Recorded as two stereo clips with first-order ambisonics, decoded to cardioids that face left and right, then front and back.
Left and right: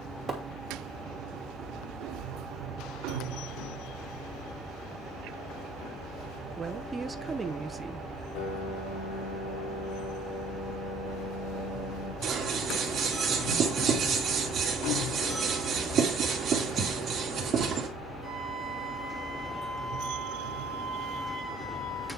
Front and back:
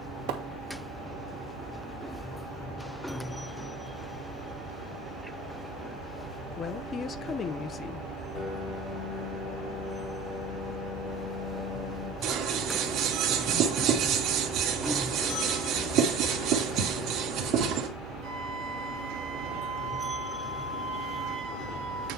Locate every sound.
0.3 s a splash: 160° right, 2.5 m
6.6 s a woman speaking: 30° right, 0.6 m
8.3 s a piano: 70° left, 4.5 m
12.2 s scissors: 145° right, 2 m
18.2 s a flute: 170° right, 2.5 m